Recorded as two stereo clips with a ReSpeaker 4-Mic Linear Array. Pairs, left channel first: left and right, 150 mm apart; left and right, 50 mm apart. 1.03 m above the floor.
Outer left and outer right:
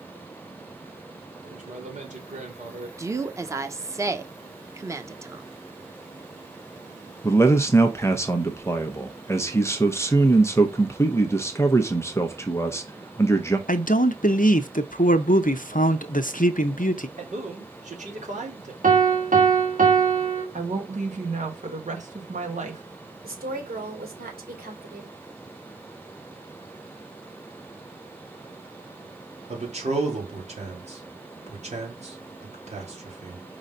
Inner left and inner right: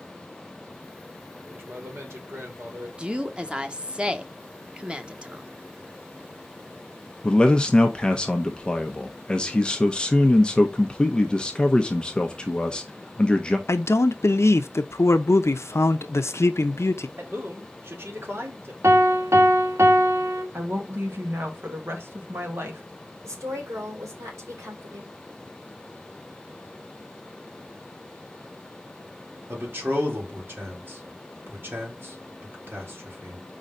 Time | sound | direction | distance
1.4 | a man speaking | 55° right (ahead or behind) | 3 m
3.0 | a woman speaking | 20° right (ahead or behind) | 0.8 m
7.2 | a man speaking | 20° left (ahead or behind) | 0.8 m
13.7 | a man speaking | 65° left (ahead or behind) | 0.6 m
17.2 | a man speaking | 55° right (ahead or behind) | 2.5 m
18.8 | a piano | 60° right (ahead or behind) | 1.6 m
20.5 | a woman speaking | 55° right (ahead or behind) | 1.7 m
23.2 | a woman speaking | 85° right | 3 m
29.5 | a man speaking | 45° right (ahead or behind) | 3 m